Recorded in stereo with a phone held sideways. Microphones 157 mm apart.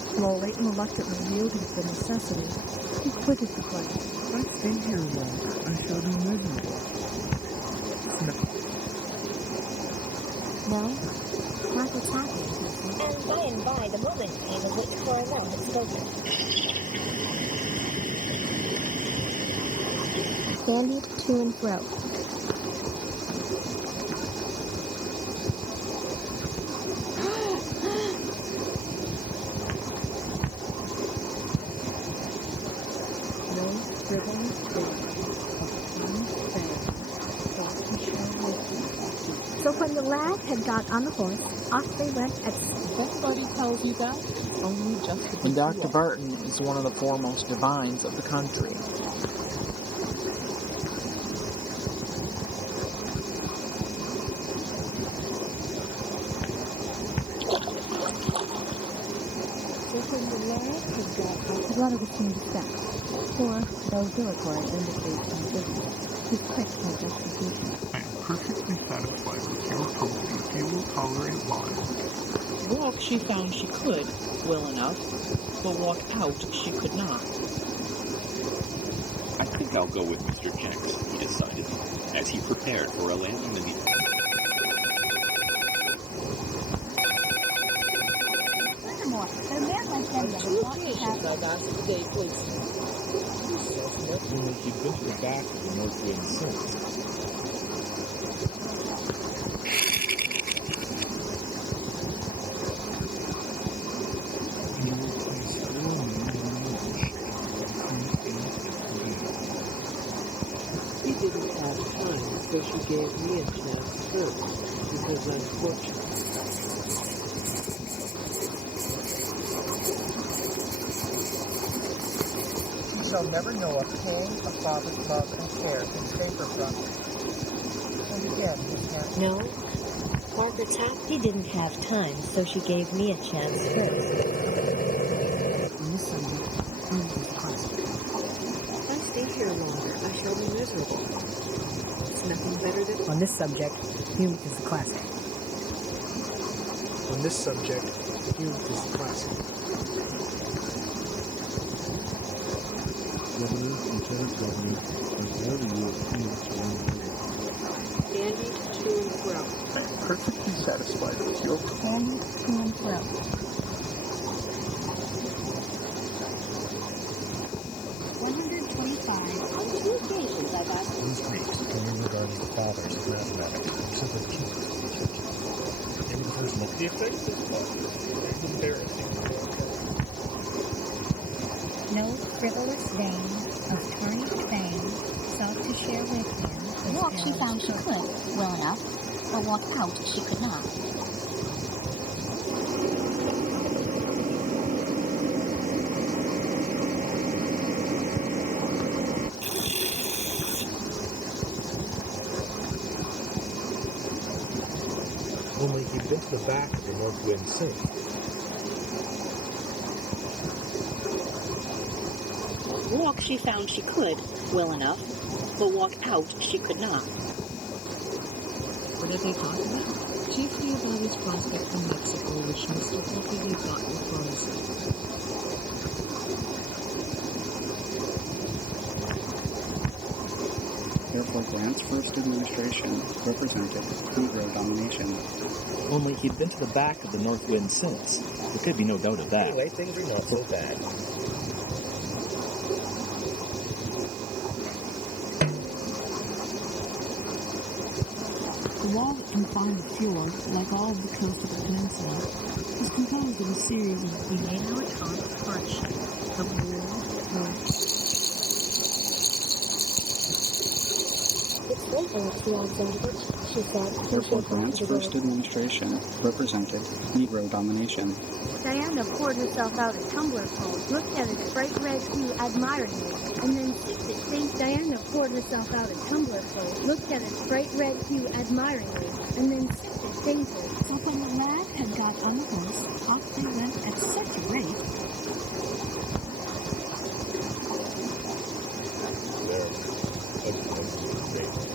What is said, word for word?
While Layton reluctantly yielded to the necessity, he quitted the place. If I stay here long, I shall be miserable. No. No? What was happening, Cassie? And by and by, the moment came in which Coronel had spoken. Bandied to and fro. So when the lad had got on the horse, off they went at speed. Everybody tells you that? Only just And Doctor Barton is one of the foremost divines of the country. So when the lad had got on the water was soon to step, for, though dilatory indicates indifference, his quick and justification. Perfectly satisfied with your company if you will tolerate mine. Walk she found she could, well enough, but walk out she could not. I think I'll go with Mister Jackson, he decided, as he prepared for a landing in the... Furthermore, the man like them that would want to have... I've asked today, please. Definitely she'd venture back to the North Wind since. So she gave me a chance first, because I'm fortunate. You shall never know a pang of father's love and care can save her from it. And again, he can't... No, Margaret's happy didn't have time, so she gave me a chance first. Listen, Jesus Christ. If I stay here longer, I shall be miserable. Nothing better than... On this subject, Hume is a classic. On this subject, Hume is a classic. Governor and Lieutenant Governor and whatever you appeal to one another. Bandied to and fro. I'm perfectly satisfied with your... Bandied to and fro. one hundred twenty-five. On two occasions I've asked... These Greeks only regarded the fathers of mathematics as a teacher of the church. They were the first most... The effects of love is embarrassing. No frivolous vein of tarnished fame sought to share with him... Walk she found she could, well enough, but walk out she could not. Only he bent the back of the North Wind sink. Walk she found she could, well enough, but walk out she could not. What did they talk about? Chiefly about his prospect from Mexico, which Mister Fulton had gotten from his Therefore, Grant's first administration represented Negro domination. Only he'd been to the back of the North Wind since. There could be no doubt of that. Anyway, things are not so bad. The wall that confined the fjord, like all of the coast of the peninsula, was composed of a series of... We may now account for hardship of war, war. It's late now to Alexandrovich, she said. Therefore, Grant's first administration represented Negro domination. Diana poured herself out a tumblerful, looked at its bright red hue admiringly, and then sipped it. Saint Diana poured herself out a tumblerful, looked at its bright red hue admiringly, and then sipped it daintily. So when the lad had got on the horse, off they went at such a rate. There,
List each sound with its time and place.
0.2 s a woman speaking: 20° left (ahead or behind)
4.3 s a woman speaking: 15° left (ahead or behind)
10.7 s a woman speaking: 25° right (ahead or behind)
13.0 s a woman speaking: 50° right (ahead or behind)
16.2 s a bird: 55° right (ahead or behind)
20.7 s a woman speaking: 25° right (ahead or behind)
27.2 s breathing: 5° right (ahead or behind)
33.5 s a woman speaking: 70° left (ahead or behind)
39.6 s a woman speaking: 10° left (ahead or behind)
42.8 s a woman speaking: 30° right (ahead or behind)
45.4 s a woman speaking: 25° left (ahead or behind)
57.4 s a splash: 35° right (ahead or behind)
59.9 s a woman speaking: 50° left (ahead or behind)
61.7 s a woman speaking: 20° right (ahead or behind)
67.9 s a man speaking: 10° right (ahead or behind)
72.6 s a woman speaking: 40° right (ahead or behind)
79.4 s a man speaking: 55° right (ahead or behind)
83.9 s a ringtone: 10° left (ahead or behind)
88.8 s a woman speaking: 10° right (ahead or behind)
90.2 s a woman speaking: 40° right (ahead or behind)
94.3 s a man speaking: 50° left (ahead or behind)
99.7 s a whoosh: 75° right (ahead or behind)
104.8 s a man speaking: 65° left (ahead or behind)
111.0 s a woman speaking: 55° right (ahead or behind)
116.1 s writing: 75° left (ahead or behind)
122.9 s a woman speaking: 25° right (ahead or behind)
129.2 s a woman speaking: 50° right (ahead or behind)
131.1 s a woman speaking: 45° left (ahead or behind)
133.4 s a microwave: 70° left (ahead or behind)
135.8 s a man speaking: 25° right (ahead or behind)
138.9 s a woman speaking: 75° right (ahead or behind)
143.1 s a man speaking: 15° right (ahead or behind)
147.1 s a man speaking: centre (ahead or behind)
153.3 s a man speaking: 40° left (ahead or behind)
158.1 s a woman speaking: 5° left (ahead or behind)
159.8 s a man speaking: 30° left (ahead or behind)
161.8 s a woman speaking: 20° left (ahead or behind)
168.2 s a woman speaking: 55° left (ahead or behind)
169.6 s a woman speaking: 40° left (ahead or behind)
171.0 s a man speaking: 85° right
176.8 s a man speaking: 75° left (ahead or behind)
181.9 s a woman speaking: 65° right (ahead or behind)
186.9 s a woman speaking: 30° left (ahead or behind)
192.5 s a microwave: 55° right (ahead or behind)
199.4 s tearing paper: 50° right (ahead or behind)
205.6 s a man speaking: 80° right
212.9 s a woman speaking: 55° right (ahead or behind)
219.0 s a woman speaking: 35° left (ahead or behind)
231.1 s a man speaking: 60° right (ahead or behind)
235.9 s a man speaking: 55° left (ahead or behind)
239.4 s a man speaking: 60° left (ahead or behind)
245.4 s a snare drum: 85° right
248.8 s a woman speaking: 55° left (ahead or behind)
254.3 s a woman speaking: 5° right (ahead or behind)
257.7 s a rattle: 80° left
261.7 s a woman speaking: 35° right (ahead or behind)
264.1 s a man speaking: 45° right (ahead or behind)
268.6 s a woman speaking: 10° right (ahead or behind)
274.6 s a woman speaking: 65° left (ahead or behind)
280.8 s a woman speaking: 60° right (ahead or behind)
289.4 s a man speaking: 65° right (ahead or behind)